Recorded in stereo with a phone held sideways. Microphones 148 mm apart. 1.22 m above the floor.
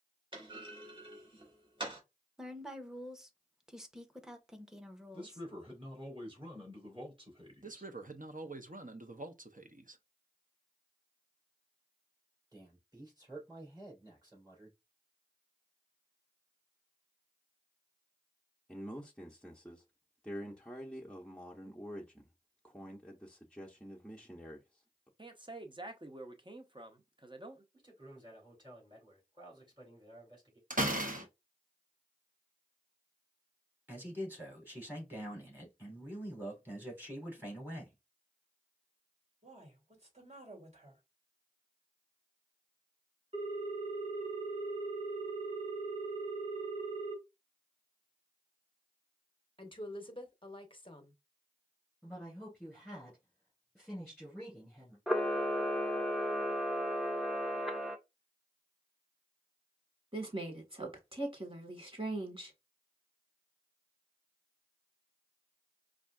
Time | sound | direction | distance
0.3 | a clunk | 35° right (ahead or behind) | 2.5 m
2.4 | a woman speaking | 5° right (ahead or behind) | 0.8 m
5.1 | a man speaking | 40° right (ahead or behind) | 3.5 m
7.6 | a man speaking | 65° right (ahead or behind) | 0.7 m
12.5 | a man speaking | 30° right (ahead or behind) | 3 m
18.7 | a man speaking | 5° left (ahead or behind) | 0.6 m
25.2 | a man speaking | 35° right (ahead or behind) | 0.7 m
27.7 | a man speaking | 30° right (ahead or behind) | 3 m
30.7 | a door slam | 65° right (ahead or behind) | 1.0 m
33.9 | a man speaking | 15° right (ahead or behind) | 3 m
39.4 | a woman speaking | 50° right (ahead or behind) | 2 m
43.3 | a ringtone | 40° right (ahead or behind) | 1.8 m
49.6 | a woman speaking | 35° left (ahead or behind) | 0.7 m
52.0 | a woman speaking | centre (ahead or behind) | 2.5 m
55.1 | a camera shutter | centre (ahead or behind) | 0.5 m
60.1 | a woman speaking | 35° right (ahead or behind) | 1.3 m